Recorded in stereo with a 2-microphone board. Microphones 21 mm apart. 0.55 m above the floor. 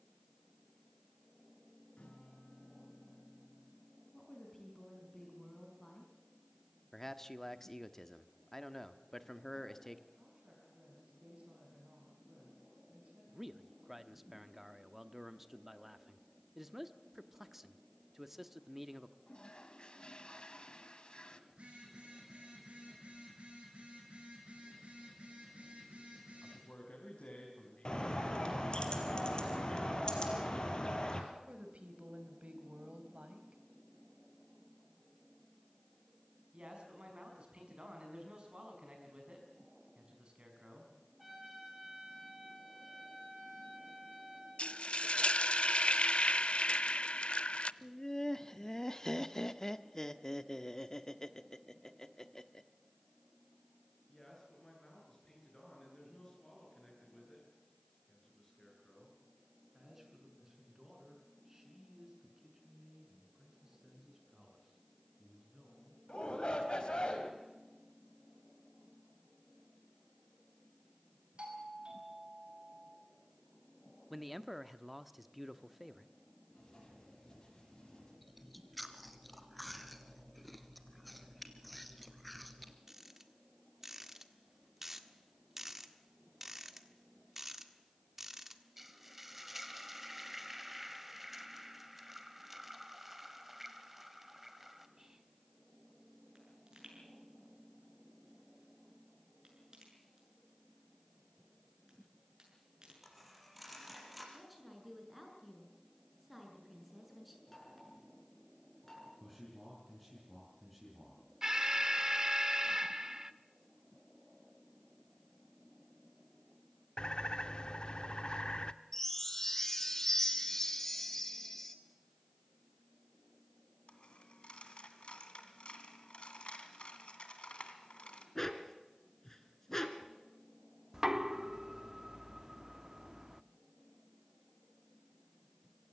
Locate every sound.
2.0 s a guitar: 80° left, 5.5 m
4.1 s a woman speaking: 25° left (ahead or behind), 4 m
6.9 s a man speaking: 20° left (ahead or behind), 1.1 m
10.1 s a woman speaking: 75° right (ahead or behind), 6 m
13.3 s a man speaking: 10° right (ahead or behind), 1.0 m
19.3 s a toilet flushing: 50° left (ahead or behind), 1.6 m
21.5 s a phone buzzing: 75° right (ahead or behind), 6 m
26.4 s a man speaking: 65° left (ahead or behind), 4 m
27.9 s a bird: 40° left (ahead or behind), 3.5 m
31.3 s a woman speaking: 75° right (ahead or behind), 3.5 m
36.5 s a man speaking: 55° right (ahead or behind), 6 m
41.2 s a trumpet: 15° right (ahead or behind), 8.5 m
44.6 s frying: 65° left (ahead or behind), 0.5 m
47.8 s laughter: 30° left (ahead or behind), 1.0 m
54.1 s a man speaking: 20° left (ahead or behind), 10 m
59.7 s a man speaking: 20° right (ahead or behind), 7 m
66.1 s a shout: 50° left (ahead or behind), 4 m
71.4 s a doorbell: 55° right (ahead or behind), 5.5 m
74.1 s a man speaking: 5° right (ahead or behind), 0.9 m
76.5 s writing: 40° left (ahead or behind), 6.5 m
78.2 s chewing: centre (ahead or behind), 1.5 m
82.9 s a rattle: 15° right (ahead or behind), 1.5 m
88.8 s frying: 10° right (ahead or behind), 1.7 m
95.0 s whispering: 25° right (ahead or behind), 2 m
96.3 s a pop: 35° right (ahead or behind), 7 m
103.0 s a dropped coin: 5° right (ahead or behind), 6 m
104.3 s a woman speaking: centre (ahead or behind), 6 m
107.5 s knocking: 15° left (ahead or behind), 6.5 m
109.2 s a man speaking: 5° right (ahead or behind), 5.5 m
111.4 s an alarm: 30° right (ahead or behind), 0.8 m
117.0 s a bird: 50° left (ahead or behind), 0.9 m
118.9 s a chime: 20° left (ahead or behind), 2 m
123.9 s a dropped coin: 65° left (ahead or behind), 2.5 m
128.3 s a dog barking: 20° left (ahead or behind), 1.8 m
130.9 s knocking: 25° right (ahead or behind), 0.6 m